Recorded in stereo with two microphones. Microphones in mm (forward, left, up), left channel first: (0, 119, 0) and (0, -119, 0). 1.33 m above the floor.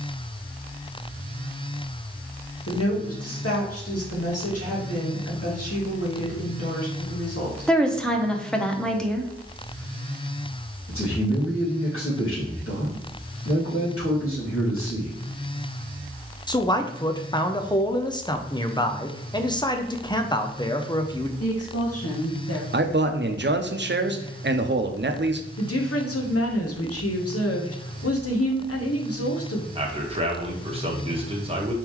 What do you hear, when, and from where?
2.7 s a woman speaking: 80° left, 1.9 m
7.7 s a woman speaking: 5° left (ahead or behind), 0.8 m
10.9 s a man speaking: 65° left (ahead or behind), 2.5 m
16.5 s a man speaking: 20° left (ahead or behind), 0.5 m
21.4 s a woman speaking: 85° left, 1.2 m
22.7 s a man speaking: 50° right (ahead or behind), 0.6 m
25.6 s a woman speaking: 75° left (ahead or behind), 1.0 m
29.8 s a man speaking: 25° right (ahead or behind), 1.3 m